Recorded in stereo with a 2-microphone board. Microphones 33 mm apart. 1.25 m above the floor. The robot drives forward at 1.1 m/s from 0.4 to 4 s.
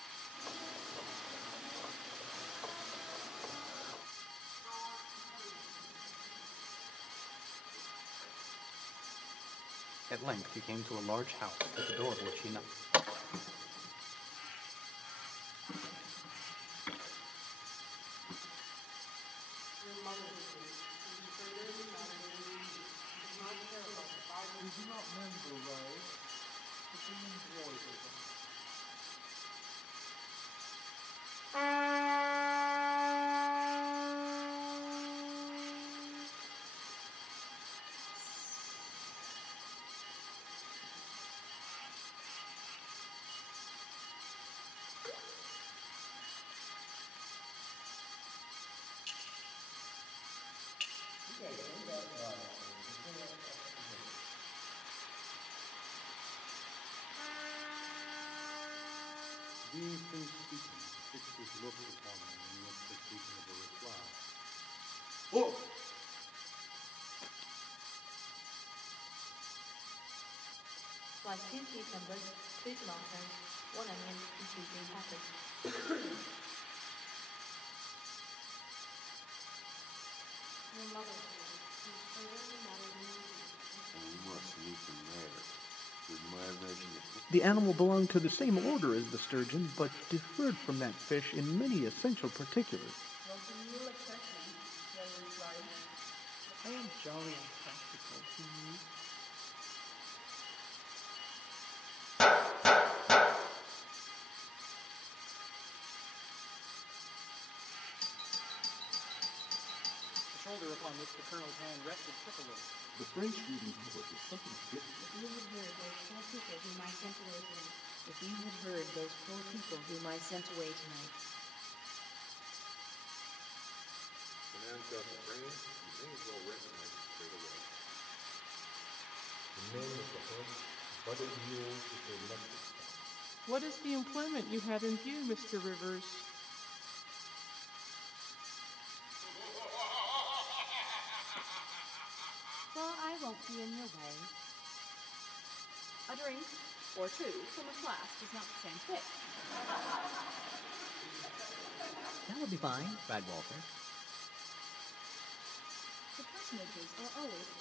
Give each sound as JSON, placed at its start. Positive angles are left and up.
{"t": 4.6, "sound": "a sliding door", "side_deg": 5, "distance_m": 2.5}
{"t": 10.1, "sound": "a man speaking", "side_deg": -50, "distance_m": 0.9}
{"t": 11.6, "sound": "a clunk", "side_deg": -65, "distance_m": 1.7}
{"t": 13.1, "sound": "a drawer", "side_deg": 60, "distance_m": 4.5}
{"t": 19.8, "sound": "a woman speaking", "side_deg": 80, "distance_m": 7.5}
{"t": 24.6, "sound": "a man speaking", "side_deg": 55, "distance_m": 2.5}
{"t": 31.5, "sound": "a trumpet", "side_deg": -10, "distance_m": 3.5}
{"t": 38.1, "sound": "whispering", "side_deg": 50, "distance_m": 7.5}
{"t": 45.0, "sound": "dripping", "side_deg": 40, "distance_m": 4.5}
{"t": 49.1, "sound": "a clink", "side_deg": 20, "distance_m": 6.5}
{"t": 51.3, "sound": "a man speaking", "side_deg": 15, "distance_m": 7.0}
{"t": 57.1, "sound": "a trumpet", "side_deg": 5, "distance_m": 8.0}
{"t": 59.6, "sound": "a man speaking", "side_deg": 70, "distance_m": 2.5}
{"t": 65.3, "sound": "a shout", "side_deg": -25, "distance_m": 1.9}
{"t": 71.2, "sound": "a woman speaking", "side_deg": 60, "distance_m": 3.5}
{"t": 75.6, "sound": "a cough", "side_deg": -10, "distance_m": 3.5}
{"t": 80.7, "sound": "a woman speaking", "side_deg": 60, "distance_m": 6.5}
{"t": 83.9, "sound": "a man speaking", "side_deg": -5, "distance_m": 2.5}
{"t": 87.3, "sound": "a man speaking", "side_deg": 85, "distance_m": 0.5}
{"t": 93.2, "sound": "a woman speaking", "side_deg": 25, "distance_m": 6.0}
{"t": 96.6, "sound": "a woman speaking", "side_deg": -75, "distance_m": 1.7}
{"t": 102.2, "sound": "a gunshot", "side_deg": 20, "distance_m": 1.7}
{"t": 108.0, "sound": "a doorbell", "side_deg": 35, "distance_m": 1.8}
{"t": 110.3, "sound": "a man speaking", "side_deg": 0, "distance_m": 1.6}
{"t": 113.0, "sound": "a man speaking", "side_deg": 40, "distance_m": 1.7}
{"t": 115.0, "sound": "a woman speaking", "side_deg": 65, "distance_m": 2.5}
{"t": 118.1, "sound": "a woman speaking", "side_deg": 0, "distance_m": 2.0}
{"t": 124.5, "sound": "a man speaking", "side_deg": 85, "distance_m": 3.5}
{"t": 129.6, "sound": "a man speaking", "side_deg": -5, "distance_m": 3.5}
{"t": 133.5, "sound": "a woman speaking", "side_deg": 15, "distance_m": 0.7}
{"t": 139.2, "sound": "laughter", "side_deg": 60, "distance_m": 8.0}
{"t": 142.8, "sound": "a woman speaking", "side_deg": -40, "distance_m": 0.8}
{"t": 146.1, "sound": "a woman speaking", "side_deg": -35, "distance_m": 1.1}
{"t": 149.2, "sound": "laughter", "side_deg": 85, "distance_m": 9.0}
{"t": 152.3, "sound": "a man speaking", "side_deg": -70, "distance_m": 0.8}
{"t": 156.2, "sound": "a woman speaking", "side_deg": -20, "distance_m": 2.0}